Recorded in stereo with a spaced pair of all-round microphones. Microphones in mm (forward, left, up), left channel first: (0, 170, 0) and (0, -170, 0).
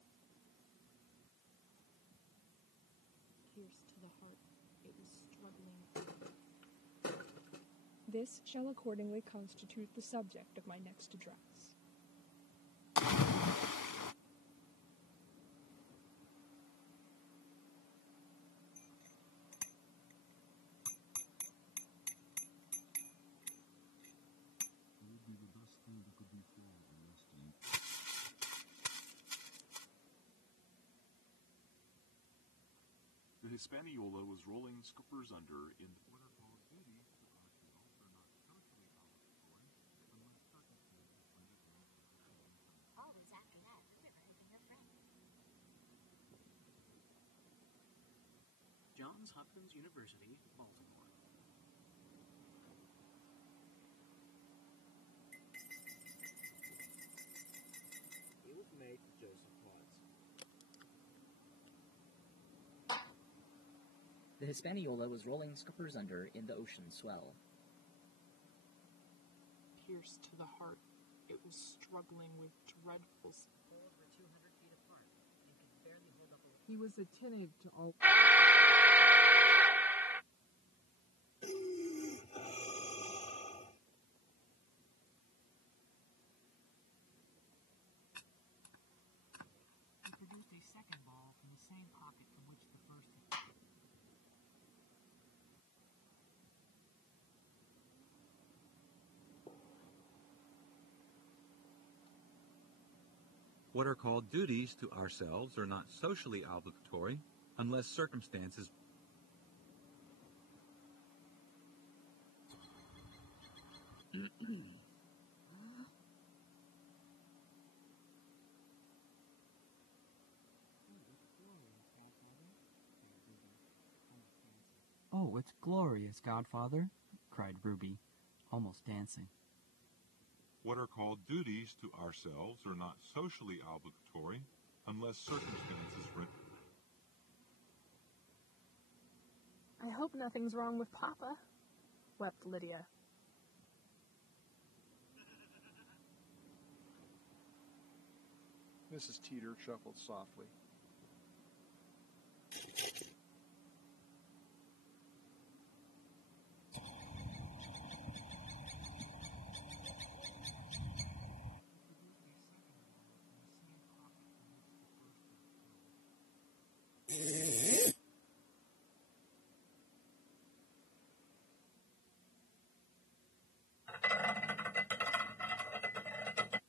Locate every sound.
3.5 s a woman speaking: 20° left (ahead or behind)
6.0 s a thud: 45° left (ahead or behind)
8.1 s a woman speaking: 20° right (ahead or behind)
13.0 s a splash: 65° left (ahead or behind)
18.8 s a bicycle bell: 60° left (ahead or behind)
25.0 s a man speaking: 55° left (ahead or behind)
27.6 s crumpling: 70° left (ahead or behind)
33.4 s a man speaking: 80° left
36.1 s a man speaking: 65° left (ahead or behind)
43.0 s a woman speaking: 80° left
49.0 s a man speaking: 65° left (ahead or behind)
55.3 s cutlery clinking: centre (ahead or behind)
58.4 s a man speaking: 25° left (ahead or behind)
60.4 s a crack: 40° left (ahead or behind)
62.9 s a gunshot: 10° left (ahead or behind)
64.4 s a man speaking: 30° left (ahead or behind)
69.8 s a woman speaking: 65° left (ahead or behind)
73.5 s a man speaking: 50° left (ahead or behind)
76.7 s a woman speaking: 45° left (ahead or behind)
78.0 s an alarm: 5° right (ahead or behind)
81.4 s breathing: 20° left (ahead or behind)
88.2 s chopping: 50° left (ahead or behind)
90.0 s a man speaking: 90° left
93.3 s a gunshot: 75° left (ahead or behind)
99.5 s a gunshot: 15° left (ahead or behind)
103.7 s a man speaking: 50° right (ahead or behind)
112.5 s a bird: 70° left (ahead or behind)
114.1 s breathing: 15° left (ahead or behind)
120.9 s a man speaking: 25° left (ahead or behind)
125.1 s a man speaking: 85° right
130.6 s a man speaking: 65° right (ahead or behind)
135.3 s an explosion: 55° left (ahead or behind)
139.8 s a woman speaking: 10° left (ahead or behind)
145.2 s laughter: 55° left (ahead or behind)
148.9 s a man speaking: 5° right (ahead or behind)
152.5 s scissors: 25° left (ahead or behind)
156.7 s a bird: 20° left (ahead or behind)
161.7 s a man speaking: 70° left (ahead or behind)
167.1 s a zipper: 20° left (ahead or behind)
173.9 s a rattle: 5° left (ahead or behind)